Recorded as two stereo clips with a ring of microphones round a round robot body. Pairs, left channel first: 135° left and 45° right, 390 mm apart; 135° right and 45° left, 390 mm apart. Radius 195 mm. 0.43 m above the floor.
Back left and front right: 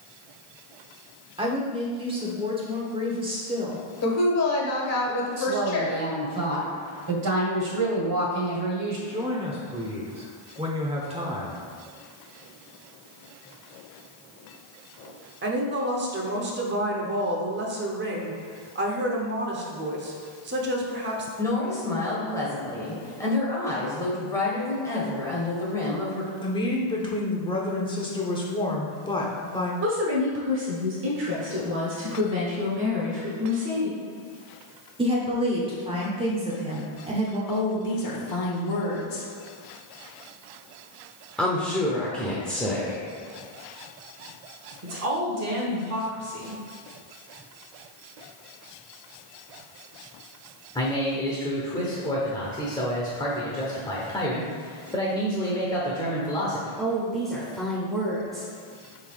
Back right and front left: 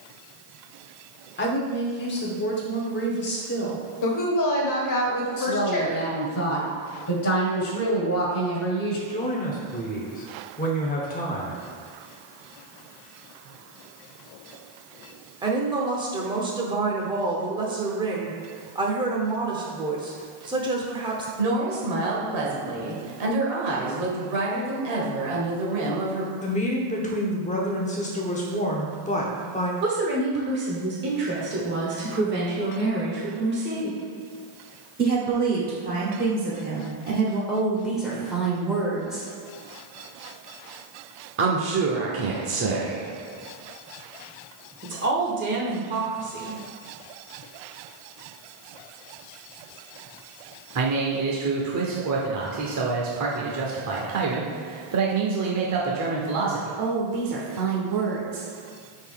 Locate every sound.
1.4 s a woman speaking: 110° right, 1.0 m
4.0 s a woman speaking: 175° right, 1.4 m
5.4 s a woman speaking: 80° right, 1.7 m
9.1 s a man speaking: 100° right, 0.7 m
15.4 s a woman speaking: 20° right, 0.8 m
21.4 s a woman speaking: 55° left, 2 m
26.4 s a woman speaking: 170° right, 0.8 m
29.8 s a woman speaking: 5° right, 1.3 m
35.0 s a woman speaking: 15° left, 1.4 m
37.5 s a woman speaking: 135° left, 1.3 m
41.4 s a woman speaking: 50° left, 0.9 m
44.8 s a woman speaking: 10° right, 1.8 m
50.8 s a man speaking: 60° left, 0.9 m
56.8 s a woman speaking: 45° left, 1.0 m